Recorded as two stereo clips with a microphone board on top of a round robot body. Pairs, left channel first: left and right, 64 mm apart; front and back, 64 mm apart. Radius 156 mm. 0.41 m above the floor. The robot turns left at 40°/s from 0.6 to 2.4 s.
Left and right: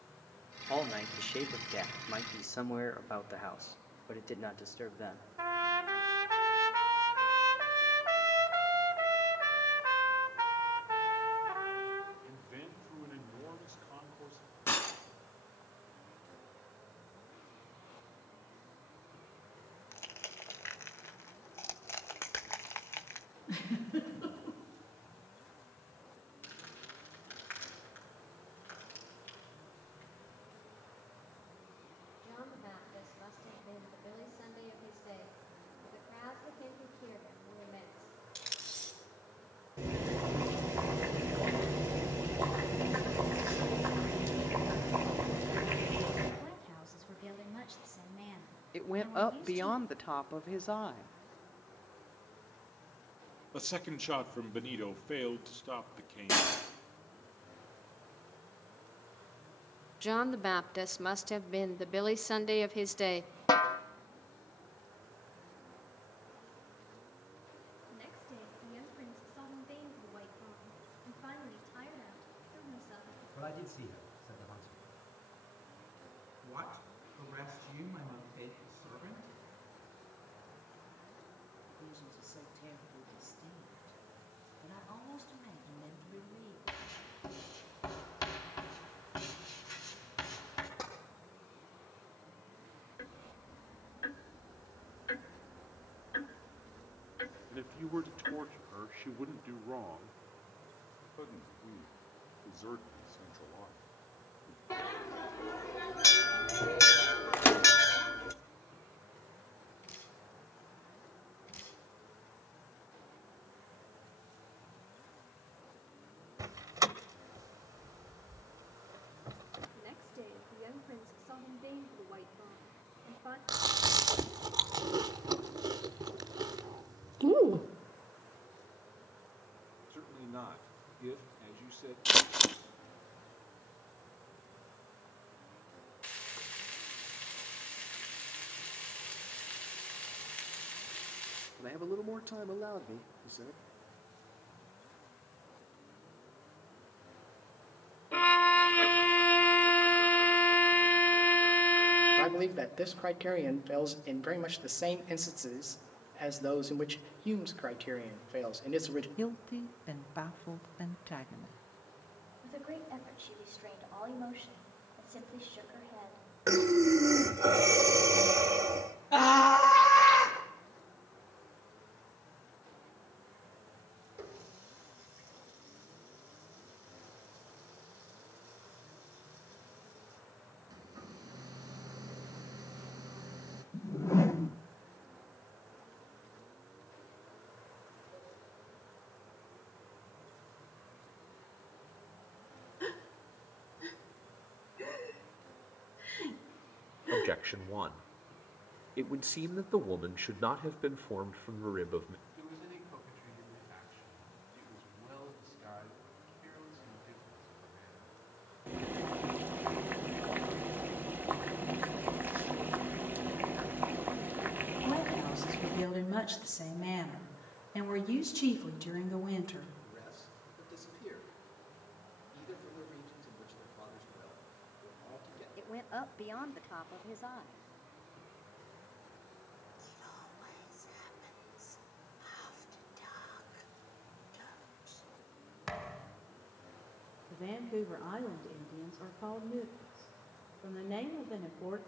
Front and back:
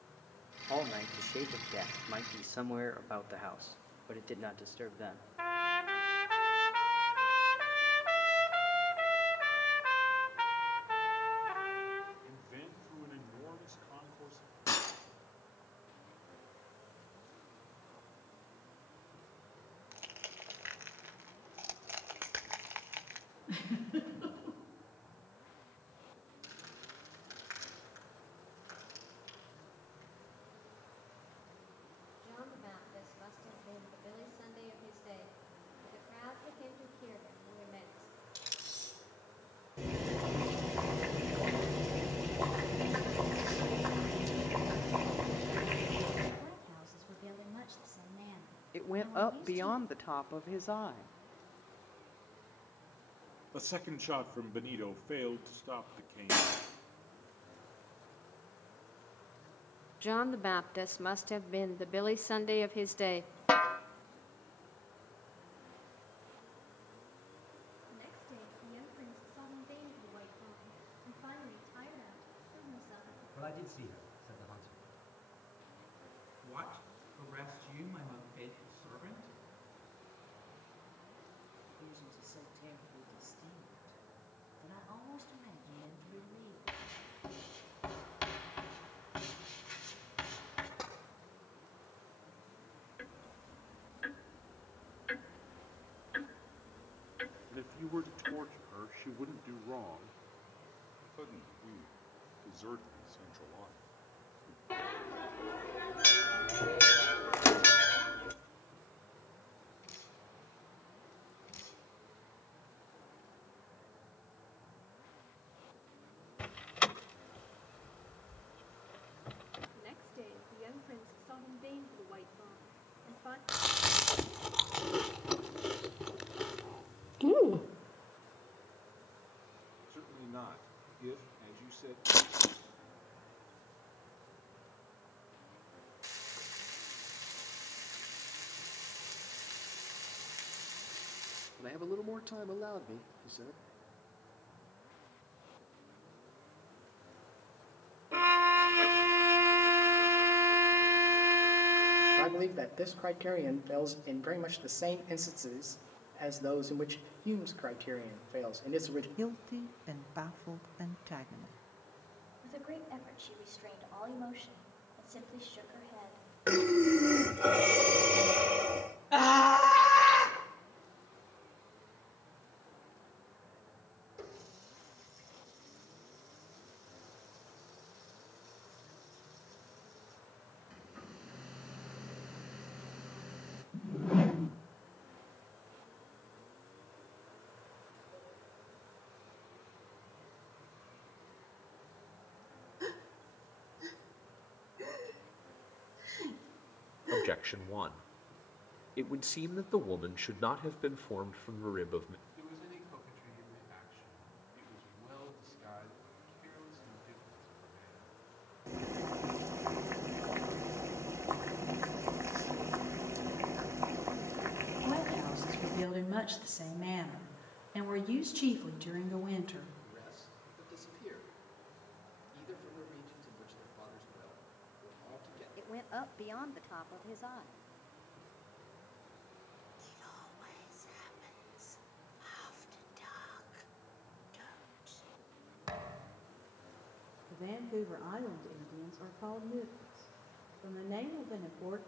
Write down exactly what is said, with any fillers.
All night the shape of death might be somewhere about the house, but it did not disturb them. And then through an enormous concourse of John the Baptist must have been the Billy Sunday of his day, for the crowds that came to hear him were immense. White houses were built in much the same manner. It went up beyond the top of his eye. A second shot from Benito failed to stop the cane. John the Baptist must have been the Billy Sunday of his day. Next day, the young prince sought in vain for the white fawn, and finally, tired out, threw himself at the feet. Well, I did see her, said the huntsman. What? Harassed you, my most faithful servant? The visions are so terribly distinct that I almost imagine them to be real. And if you were to torture her, she wouldn't do wrong. Couldn't we desert the essential life? Next day, the young prince sought in vain for the white fawn, and finally... Ooh! Certainly not, if, as you said... Can I have a little more time allowed me, he said. I believe that this criterion fails in very much the same instances as those in which Hume's criterion fails in its original. Guilty and baffled antagonist. With a great effort she restrained all emotion and simply shook her head. Objection one. It would seem that the woman should not have been formed from the rib of... If there was any coquetry in the action, it was well disguised by the careless indifference of her manner. White houses were built in much the same manner, and were used chiefly during the winter. The rest have disappeared, either from the regions in which their fathers dwelt, or altogether. It went up beyond the top of his eye. It always happens after dark. Don't. The Vancouver Island Indians are called Nootkos, from the name of an important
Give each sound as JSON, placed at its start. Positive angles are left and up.
{"t": 0.7, "sound": "a man speaking", "azimuth_deg": -170, "distance_m": 1.4}
{"t": 5.4, "sound": "a trumpet", "azimuth_deg": -110, "distance_m": 1.8}
{"t": 12.2, "sound": "a man speaking", "azimuth_deg": -145, "distance_m": 2.5}
{"t": 14.7, "sound": "breaking glass", "azimuth_deg": 45, "distance_m": 3.0}
{"t": 19.9, "sound": "crushing", "azimuth_deg": 130, "distance_m": 1.3}
{"t": 23.5, "sound": "a giggle", "azimuth_deg": 115, "distance_m": 8.0}
{"t": 26.4, "sound": "crumpling", "azimuth_deg": 150, "distance_m": 7.0}
{"t": 32.2, "sound": "a woman speaking", "azimuth_deg": 100, "distance_m": 3.5}
{"t": 38.4, "sound": "tape being pulled", "azimuth_deg": 170, "distance_m": 3.5}
{"t": 39.8, "sound": "boiling", "azimuth_deg": -140, "distance_m": 4.5}
{"t": 46.4, "sound": "a woman speaking", "azimuth_deg": 170, "distance_m": 4.0}
{"t": 48.7, "sound": "a woman speaking", "azimuth_deg": 30, "distance_m": 0.9}
{"t": 53.5, "sound": "a man speaking", "azimuth_deg": 170, "distance_m": 1.4}
{"t": 56.3, "sound": "breaking glass", "azimuth_deg": 125, "distance_m": 5.5}
{"t": 60.0, "sound": "a woman speaking", "azimuth_deg": 10, "distance_m": 0.8}
{"t": 63.5, "sound": "a snare drum", "azimuth_deg": 70, "distance_m": 0.9}
{"t": 67.9, "sound": "a woman speaking", "azimuth_deg": 170, "distance_m": 7.0}
{"t": 73.3, "sound": "a man speaking", "azimuth_deg": 60, "distance_m": 5.5}
{"t": 76.4, "sound": "a woman speaking", "azimuth_deg": -130, "distance_m": 9.5}
{"t": 81.7, "sound": "a woman speaking", "azimuth_deg": 130, "distance_m": 6.5}
{"t": 86.7, "sound": "writing", "azimuth_deg": 75, "distance_m": 3.0}
{"t": 90.8, "sound": "tapping", "azimuth_deg": 95, "distance_m": 5.5}
{"t": 93.0, "sound": "ticking", "azimuth_deg": 75, "distance_m": 0.8}
{"t": 97.5, "sound": "a man speaking", "azimuth_deg": -145, "distance_m": 1.2}
{"t": 101.2, "sound": "a man speaking", "azimuth_deg": 95, "distance_m": 1.6}
{"t": 104.7, "sound": "a bell", "azimuth_deg": 60, "distance_m": 1.2}
{"t": 107.3, "sound": "a microwave", "azimuth_deg": 40, "distance_m": 1.0}
{"t": 109.8, "sound": "dripping", "azimuth_deg": 50, "distance_m": 3.0}
{"t": 116.4, "sound": "a door slam", "azimuth_deg": -75, "distance_m": 0.8}
{"t": 119.8, "sound": "a woman speaking", "azimuth_deg": -130, "distance_m": 1.5}
{"t": 123.5, "sound": "chewing", "azimuth_deg": -95, "distance_m": 0.7}
{"t": 129.9, "sound": "a man speaking", "azimuth_deg": -140, "distance_m": 1.7}
{"t": 132.1, "sound": "scissors", "azimuth_deg": 10, "distance_m": 0.9}
{"t": 136.0, "sound": "frying", "azimuth_deg": 160, "distance_m": 2.0}
{"t": 141.6, "sound": "a man speaking", "azimuth_deg": -125, "distance_m": 1.2}
{"t": 148.1, "sound": "a violin", "azimuth_deg": 145, "distance_m": 0.9}
{"t": 152.2, "sound": "a man speaking", "azimuth_deg": -170, "distance_m": 2.0}
{"t": 159.2, "sound": "a woman speaking", "azimuth_deg": 145, "distance_m": 1.1}
{"t": 162.4, "sound": "a woman speaking", "azimuth_deg": -150, "distance_m": 3.5}
{"t": 166.5, "sound": "breathing", "azimuth_deg": -120, "distance_m": 1.5}
{"t": 169.1, "sound": "a scream", "azimuth_deg": 95, "distance_m": 4.0}
{"t": 174.2, "sound": "a running tap", "azimuth_deg": -145, "distance_m": 6.0}
{"t": 180.7, "sound": "a hair dryer", "azimuth_deg": -105, "distance_m": 1.9}
{"t": 183.7, "sound": "a whoosh", "azimuth_deg": 75, "distance_m": 0.7}
{"t": 188.1, "sound": "a cowbell", "azimuth_deg": -160, "distance_m": 7.0}
{"t": 192.8, "sound": "a gasp", "azimuth_deg": 150, "distance_m": 1.4}
{"t": 197.1, "sound": "a man speaking", "azimuth_deg": -55, "distance_m": 0.9}
{"t": 202.3, "sound": "a man speaking", "azimuth_deg": -150, "distance_m": 5.0}
{"t": 208.7, "sound": "boiling", "azimuth_deg": -145, "distance_m": 0.7}
{"t": 214.8, "sound": "a woman speaking", "azimuth_deg": 115, "distance_m": 5.0}
{"t": 219.8, "sound": "a man speaking", "azimuth_deg": 95, "distance_m": 8.5}
{"t": 225.6, "sound": "a woman speaking", "azimuth_deg": 50, "distance_m": 1.1}
{"t": 229.8, "sound": "whispering", "azimuth_deg": 90, "distance_m": 2.0}
{"t": 235.7, "sound": "a thud", "azimuth_deg": 180, "distance_m": 1.2}
{"t": 237.3, "sound": "a woman speaking", "azimuth_deg": 160, "distance_m": 2.0}